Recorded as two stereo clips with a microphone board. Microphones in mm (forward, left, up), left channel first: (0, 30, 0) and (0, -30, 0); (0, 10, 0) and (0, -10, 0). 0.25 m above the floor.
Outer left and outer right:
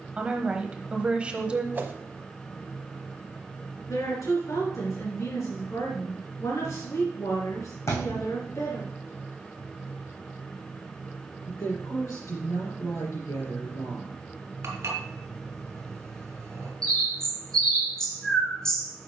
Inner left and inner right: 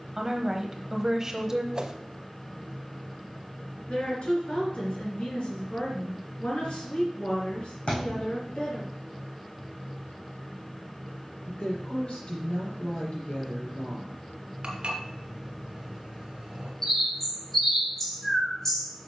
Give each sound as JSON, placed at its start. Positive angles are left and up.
{"t": 0.2, "sound": "a woman speaking", "side_deg": -20, "distance_m": 0.9}
{"t": 1.7, "sound": "a whoosh", "side_deg": -35, "distance_m": 0.8}
{"t": 3.9, "sound": "a woman speaking", "side_deg": 65, "distance_m": 3.5}
{"t": 7.9, "sound": "a thud", "side_deg": 55, "distance_m": 4.0}
{"t": 11.5, "sound": "a woman speaking", "side_deg": 70, "distance_m": 4.5}
{"t": 14.6, "sound": "dishes clattering", "side_deg": -55, "distance_m": 2.0}
{"t": 16.8, "sound": "a bird", "side_deg": 10, "distance_m": 3.0}